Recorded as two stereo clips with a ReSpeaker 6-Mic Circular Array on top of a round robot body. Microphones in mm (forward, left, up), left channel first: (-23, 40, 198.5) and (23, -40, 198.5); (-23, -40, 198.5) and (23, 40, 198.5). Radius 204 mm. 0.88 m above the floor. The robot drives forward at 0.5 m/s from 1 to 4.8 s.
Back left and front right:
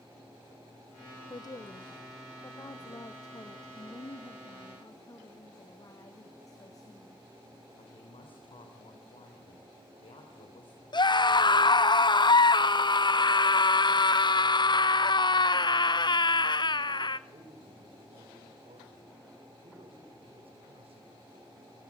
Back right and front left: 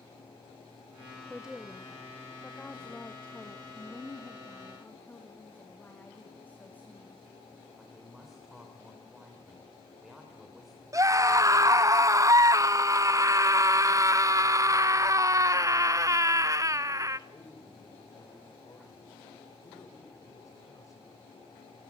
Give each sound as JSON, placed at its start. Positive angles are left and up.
{"t": 1.3, "sound": "a woman speaking", "azimuth_deg": 140, "distance_m": 1.0}
{"t": 7.8, "sound": "a man speaking", "azimuth_deg": 145, "distance_m": 3.5}
{"t": 10.9, "sound": "a scream", "azimuth_deg": 105, "distance_m": 1.3}
{"t": 17.3, "sound": "a man speaking", "azimuth_deg": -65, "distance_m": 3.5}